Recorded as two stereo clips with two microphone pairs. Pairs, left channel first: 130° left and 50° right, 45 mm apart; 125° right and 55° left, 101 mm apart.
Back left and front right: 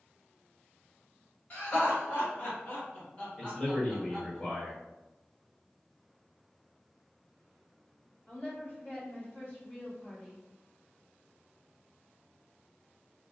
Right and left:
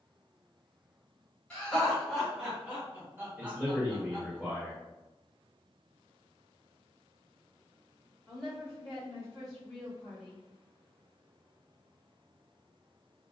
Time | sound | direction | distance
1.5 | laughter | 160° left | 1.6 m
3.4 | a man speaking | 110° left | 1.4 m
8.3 | a woman speaking | 155° left | 1.4 m